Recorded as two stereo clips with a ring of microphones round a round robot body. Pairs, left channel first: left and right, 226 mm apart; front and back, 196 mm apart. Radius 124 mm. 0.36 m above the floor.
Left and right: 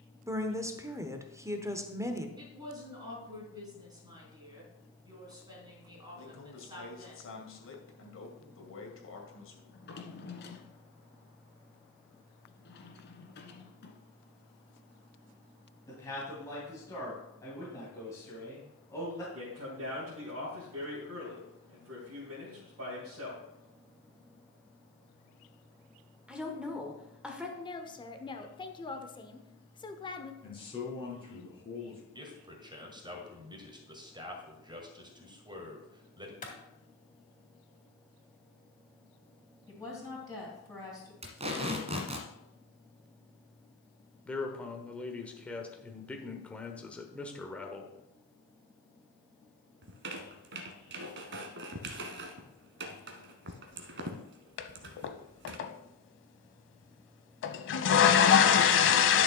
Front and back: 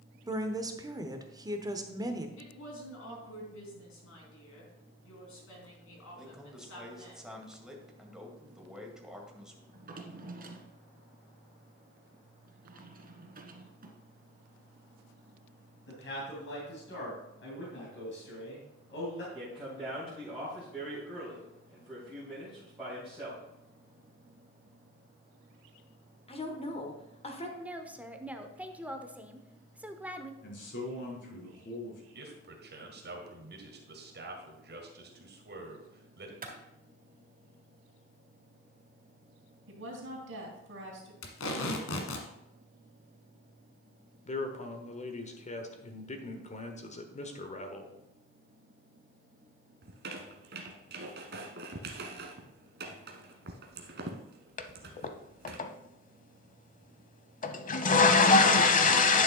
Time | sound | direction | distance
0.3 | a woman speaking | 145° right | 1.0 m
2.4 | a woman speaking | 15° right | 3.5 m
6.2 | a man speaking | 95° left | 2 m
9.7 | a drawer | 135° left | 1.3 m
15.9 | a man speaking | 15° left | 3 m
19.3 | a man speaking | 95° right | 3 m
26.3 | a woman speaking | 10° right | 1.6 m
27.6 | a woman speaking | 110° left | 1.0 m
30.4 | a man speaking | 20° left | 5 m
32.1 | a man speaking | 160° right | 1.9 m
36.4 | a clap | 145° left | 2.5 m
39.7 | a woman speaking | 175° left | 3 m
41.2 | tape being pulled | 25° right | 1.5 m
44.2 | a man speaking | 10° left | 1.3 m
49.8 | a squeak | 130° right | 1.0 m
54.6 | a toilet flushing | 50° left | 0.8 m